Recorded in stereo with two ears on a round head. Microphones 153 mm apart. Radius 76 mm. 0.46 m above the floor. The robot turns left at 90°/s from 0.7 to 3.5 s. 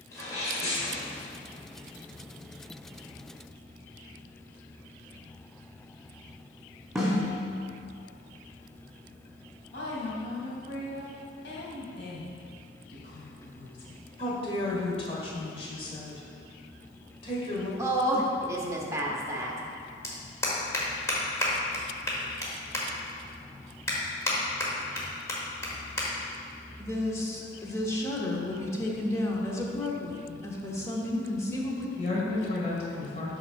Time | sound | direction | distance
0.1 | a sneeze | 25° left | 1.8 m
7.0 | a snare drum | centre (ahead or behind) | 2.0 m
9.7 | a woman speaking | 70° left (ahead or behind) | 2.5 m
14.2 | a woman speaking | 35° left (ahead or behind) | 1.8 m
17.8 | a woman speaking | 15° right (ahead or behind) | 0.8 m
20.0 | a clap | 15° left (ahead or behind) | 1.3 m
26.8 | a woman speaking | 20° left (ahead or behind) | 0.9 m
32.0 | a woman speaking | 40° left (ahead or behind) | 2 m